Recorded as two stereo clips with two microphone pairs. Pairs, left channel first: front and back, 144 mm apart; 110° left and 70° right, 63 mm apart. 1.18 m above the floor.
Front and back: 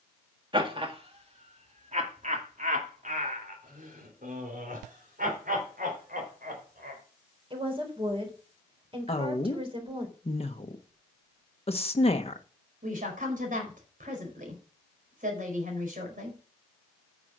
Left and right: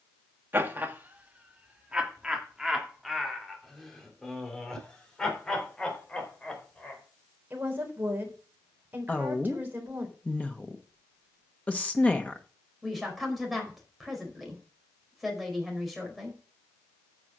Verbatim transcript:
It was of wood, and carved to Oh, resemble an... no. A snare. "We shall come to that presently," said Lady Henry shortly.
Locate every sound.
0.5 s laughter: 125° right, 1.9 m; by 7.0 s 175° right, 5 m
7.5 s a woman speaking: 130° right, 4 m
9.1 s a woman speaking: 45° left, 1.2 m
12.8 s a woman speaking: 160° right, 5 m